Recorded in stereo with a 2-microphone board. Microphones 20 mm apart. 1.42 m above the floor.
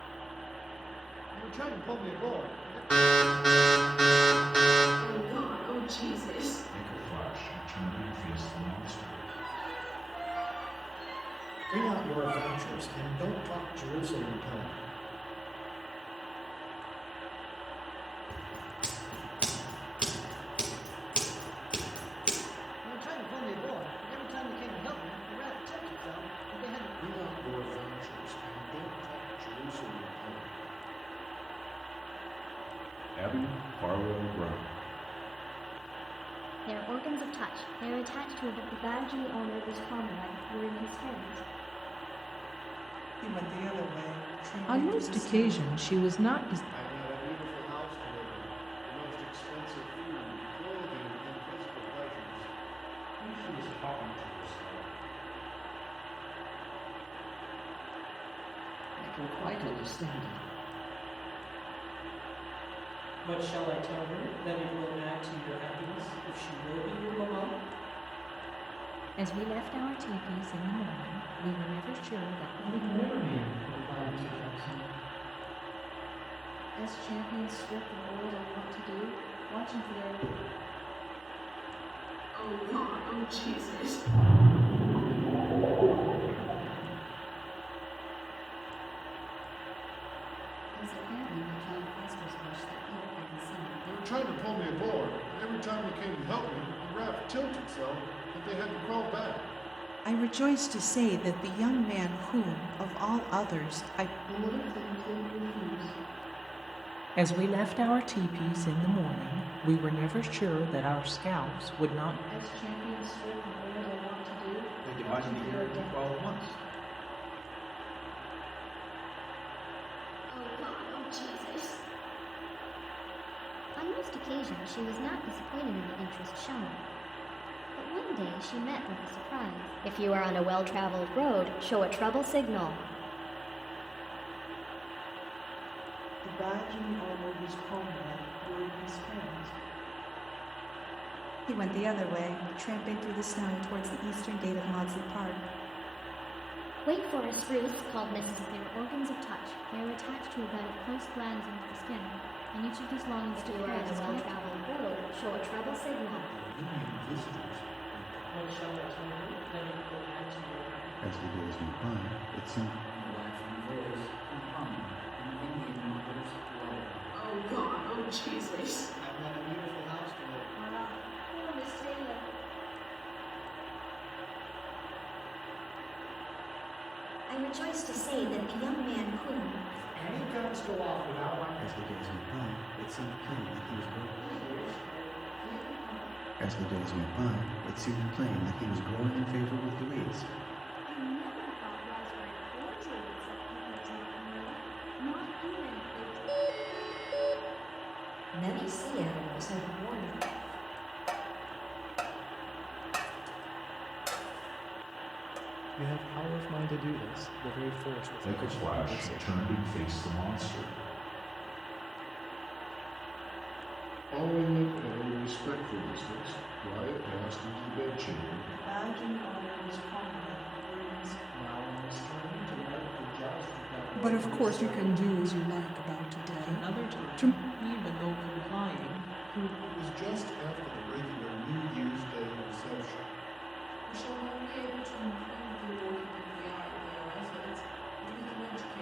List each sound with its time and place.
1.3 s a man speaking: 70° left (ahead or behind), 1.6 m
2.9 s an alarm: 80° left, 3 m
5.0 s a woman speaking: 20° right (ahead or behind), 4.5 m
6.7 s a man speaking: 65° left (ahead or behind), 4.5 m
9.3 s a violin: 40° left (ahead or behind), 3.5 m
11.7 s a man speaking: 5° left (ahead or behind), 2.5 m
18.3 s scissors: 80° left, 2.5 m
22.8 s a man speaking: 75° right (ahead or behind), 1.1 m
27.0 s a man speaking: 30° right (ahead or behind), 1.6 m
33.2 s a man speaking: 50° left (ahead or behind), 0.7 m
36.7 s a woman speaking: 60° right (ahead or behind), 0.6 m
38.7 s a woman speaking: 80° left, 0.7 m
43.2 s a woman speaking: 5° left (ahead or behind), 1.8 m
44.7 s a woman speaking: 45° left (ahead or behind), 0.5 m
46.7 s a man speaking: 35° left (ahead or behind), 1.5 m
53.2 s a man speaking: 25° right (ahead or behind), 4 m
59.0 s a man speaking: 60° left (ahead or behind), 1.1 m
63.2 s a woman speaking: 5° left (ahead or behind), 4 m
69.2 s a woman speaking: 30° right (ahead or behind), 0.6 m
72.6 s a man speaking: 15° right (ahead or behind), 3.5 m
76.8 s a woman speaking: 25° left (ahead or behind), 2.5 m
80.2 s a dropped coin: 55° right (ahead or behind), 2 m
82.3 s a woman speaking: 20° right (ahead or behind), 4.5 m
84.1 s a splash: 20° left (ahead or behind), 3.5 m
90.8 s a woman speaking: 25° right (ahead or behind), 4 m
93.8 s a man speaking: 20° left (ahead or behind), 1.6 m
100.0 s a woman speaking: 25° left (ahead or behind), 0.5 m
104.3 s a woman speaking: 75° left (ahead or behind), 5.5 m
107.2 s a woman speaking: 15° right (ahead or behind), 0.6 m
112.3 s a woman speaking: 85° left, 4 m
114.8 s a man speaking: 70° right (ahead or behind), 1.2 m
120.3 s a woman speaking: 55° left (ahead or behind), 2 m
123.8 s a woman speaking: 40° right (ahead or behind), 0.8 m
129.8 s a woman speaking: 45° right (ahead or behind), 0.6 m
136.2 s a woman speaking: 45° right (ahead or behind), 1.4 m
141.5 s a woman speaking: 40° right (ahead or behind), 0.9 m
146.9 s a woman speaking: 80° right, 0.9 m
148.5 s a woman speaking: 25° right (ahead or behind), 0.6 m
153.3 s a woman speaking: 35° right (ahead or behind), 1.5 m
156.3 s a man speaking: 5° right (ahead or behind), 1.8 m
158.3 s a woman speaking: 65° left (ahead or behind), 4.5 m
161.0 s a man speaking: 45° right (ahead or behind), 0.7 m
162.9 s a man speaking: 25° right (ahead or behind), 2.5 m
167.1 s a woman speaking: 20° right (ahead or behind), 3 m
169.0 s a man speaking: 30° right (ahead or behind), 3.5 m
170.6 s a woman speaking: centre (ahead or behind), 1.4 m
177.3 s a woman speaking: 40° right (ahead or behind), 2 m
179.7 s a man speaking: centre (ahead or behind), 5 m
181.6 s a man speaking: 20° left (ahead or behind), 1.9 m
184.2 s a man speaking: 15° right (ahead or behind), 3.5 m
186.4 s a man speaking: 40° left (ahead or behind), 1.1 m
190.8 s a woman speaking: 65° right (ahead or behind), 1.5 m
196.3 s a doorbell: 30° right (ahead or behind), 1.9 m
198.3 s a woman speaking: 35° left (ahead or behind), 2.5 m
200.2 s tapping: 15° left (ahead or behind), 1.0 m
205.8 s a man speaking: 25° left (ahead or behind), 0.5 m
208.2 s a man speaking: 30° left (ahead or behind), 1.3 m
214.1 s a man speaking: 55° left (ahead or behind), 5 m
218.5 s a woman speaking: 50° left (ahead or behind), 3 m
221.3 s a man speaking: 85° left, 4 m
223.9 s a woman speaking: 10° left (ahead or behind), 0.7 m
226.3 s a woman speaking: 10° left (ahead or behind), 1.2 m
229.6 s a man speaking: 35° right (ahead or behind), 2 m
233.9 s a woman speaking: 15° right (ahead or behind), 5.5 m